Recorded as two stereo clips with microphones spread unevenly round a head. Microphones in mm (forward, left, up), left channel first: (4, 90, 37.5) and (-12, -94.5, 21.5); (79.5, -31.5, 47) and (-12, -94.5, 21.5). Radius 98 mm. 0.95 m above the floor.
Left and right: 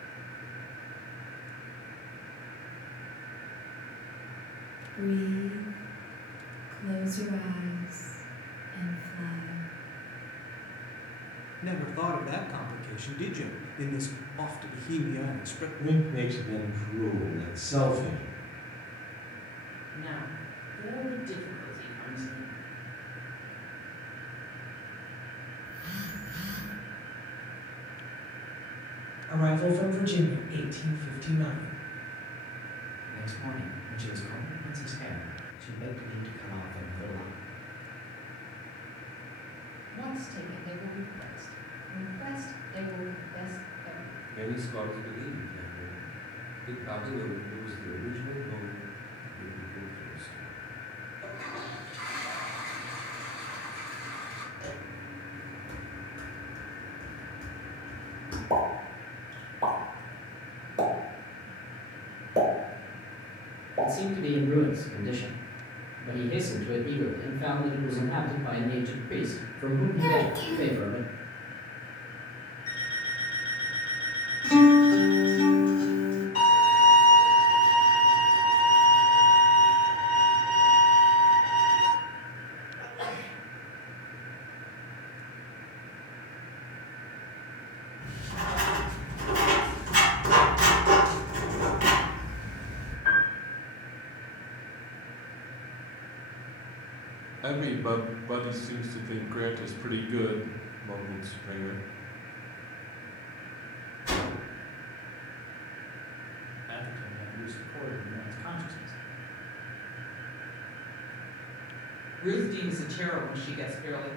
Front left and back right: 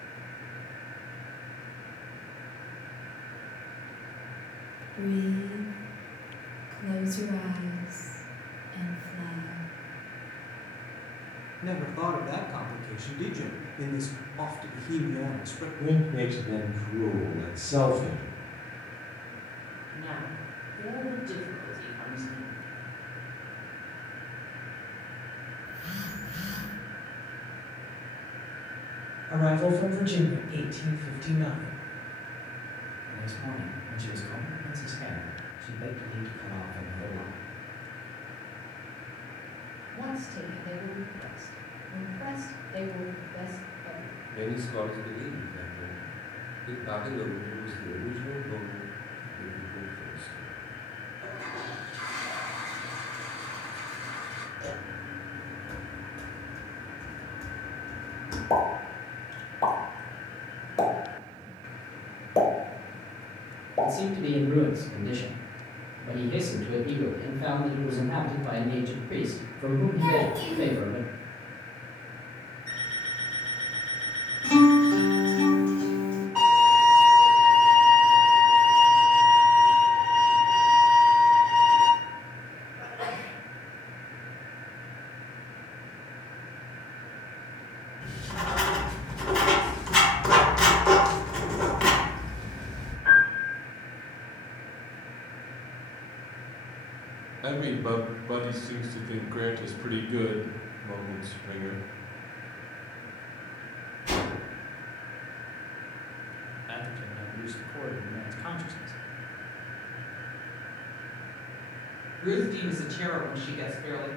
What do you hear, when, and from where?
4.9 s a woman speaking: 10° right, 0.9 m
11.6 s a man speaking: 90° left, 0.5 m
15.8 s a man speaking: straight behind, 1.7 m
19.9 s a woman speaking: 165° left, 0.8 m
25.6 s a phone buzzing: 130° right, 1.3 m
29.3 s a woman speaking: 175° right, 1.7 m
33.1 s a man speaking: 175° left, 1.3 m
39.9 s a woman speaking: 155° right, 1.5 m
44.3 s a man speaking: 10° right, 1.0 m
51.2 s a toilet flushing: 175° left, 1.6 m
54.5 s footsteps: 155° right, 1.6 m; by 58.4 s 15° left, 1.2 m
58.5 s a pop: 25° right, 0.9 m
63.8 s a man speaking: 150° left, 1.7 m
70.0 s a child speaking: 160° left, 0.8 m
72.7 s an alarm clock: 155° left, 1.7 m
74.4 s a guitar: 20° left, 0.6 m
76.3 s a violin: 135° left, 1.6 m
82.8 s a sneeze: 155° left, 1.6 m
88.0 s writing: 55° right, 1.0 m
93.0 s a piano: 155° left, 1.2 m
97.4 s a man speaking: 155° right, 0.5 m
104.0 s a whoosh: 170° right, 1.9 m
106.7 s a man speaking: 75° right, 0.7 m
112.2 s a woman speaking: 155° left, 1.9 m